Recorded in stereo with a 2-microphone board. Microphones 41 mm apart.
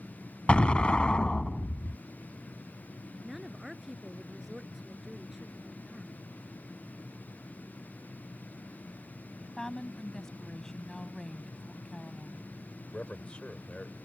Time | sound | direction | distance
0.5 | an explosion | 30° left (ahead or behind) | ?
3.2 | a woman speaking | 10° right (ahead or behind) | ?
9.6 | a woman speaking | 15° left (ahead or behind) | ?
12.9 | a man speaking | 25° left (ahead or behind) | ?